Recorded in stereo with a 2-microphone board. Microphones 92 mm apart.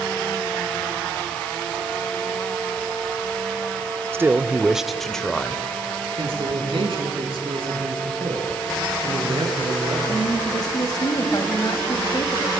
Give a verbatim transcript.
Still, he wished to try. Since there was danger to the spirits of those he killed, he would therefore let them into the sea of me if I did not take care of them.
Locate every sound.
4.1 s a man speaking: 25° right (ahead or behind), 0.9 m; by 6.1 s 20° left (ahead or behind), 1.4 m
6.2 s a man speaking: 70° right (ahead or behind), 7 m
10.1 s a woman speaking: 45° left (ahead or behind), 2.5 m